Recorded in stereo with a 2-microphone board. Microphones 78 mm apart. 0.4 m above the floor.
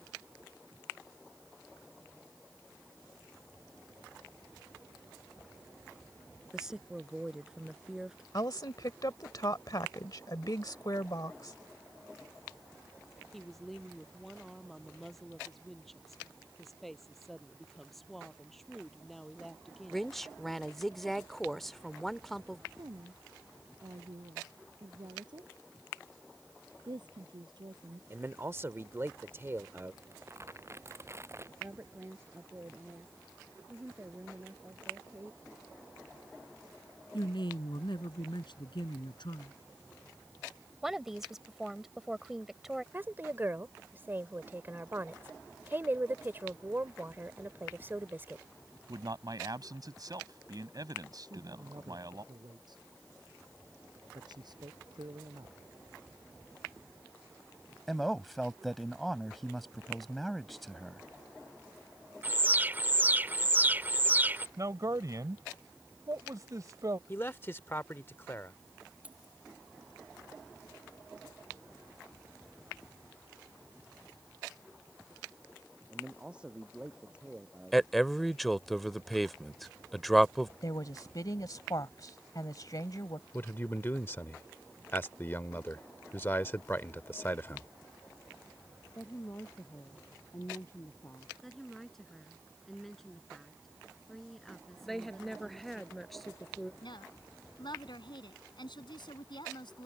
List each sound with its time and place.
6.5 s a woman speaking: 10° right (ahead or behind)
8.3 s a woman speaking: 55° left (ahead or behind)
13.3 s a woman speaking: centre (ahead or behind)
19.9 s a woman speaking: centre (ahead or behind)
22.8 s a woman speaking: 70° right (ahead or behind)
28.1 s a man speaking: 35° right (ahead or behind)
30.0 s crumpling: 35° right (ahead or behind)
31.6 s a woman speaking: 30° right (ahead or behind)
37.1 s a man speaking: 75° left (ahead or behind)
40.8 s a woman speaking: 5° right (ahead or behind)
42.9 s a woman speaking: 30° right (ahead or behind)
48.9 s a man speaking: 55° right (ahead or behind)
51.2 s a man speaking: 60° right (ahead or behind)
57.9 s a man speaking: centre (ahead or behind)
62.2 s an alarm: 25° right (ahead or behind)
64.6 s a man speaking: 50° right (ahead or behind)
67.1 s a man speaking: 30° left (ahead or behind)
69.0 s keys jangling: 20° right (ahead or behind)
75.9 s a man speaking: 15° right (ahead or behind)
77.7 s a man speaking: centre (ahead or behind)
80.6 s a woman speaking: 55° left (ahead or behind)
83.3 s a man speaking: 30° left (ahead or behind)
89.0 s a woman speaking: 30° left (ahead or behind)
91.4 s a woman speaking: 5° left (ahead or behind)
94.8 s a woman speaking: centre (ahead or behind)
96.8 s a woman speaking: 75° left (ahead or behind)